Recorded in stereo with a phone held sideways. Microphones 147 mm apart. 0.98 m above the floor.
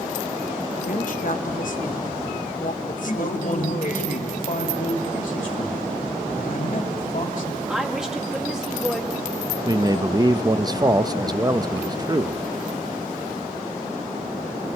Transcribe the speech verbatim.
Finish wrapping the sleeve. Walk with sleeve on the way. I wish to goodness he would. We may believe what is false as well as what is true.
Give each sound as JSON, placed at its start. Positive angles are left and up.
{"t": 0.8, "sound": "a woman speaking", "side_deg": 60, "distance_m": 1.0}
{"t": 3.0, "sound": "a man speaking", "side_deg": 65, "distance_m": 2.5}
{"t": 7.7, "sound": "a woman speaking", "side_deg": -5, "distance_m": 1.8}
{"t": 9.7, "sound": "a man speaking", "side_deg": -25, "distance_m": 0.6}